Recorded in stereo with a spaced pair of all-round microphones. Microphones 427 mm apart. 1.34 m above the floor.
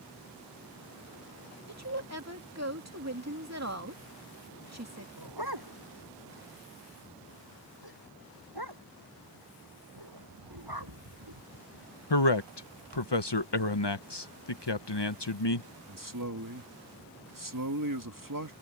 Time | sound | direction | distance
1.7 | a woman speaking | 35° right (ahead or behind) | ?
5.2 | a dog barking | 60° right (ahead or behind) | ?
12.1 | a man speaking | 70° left (ahead or behind) | ?
15.9 | a man speaking | 50° right (ahead or behind) | ?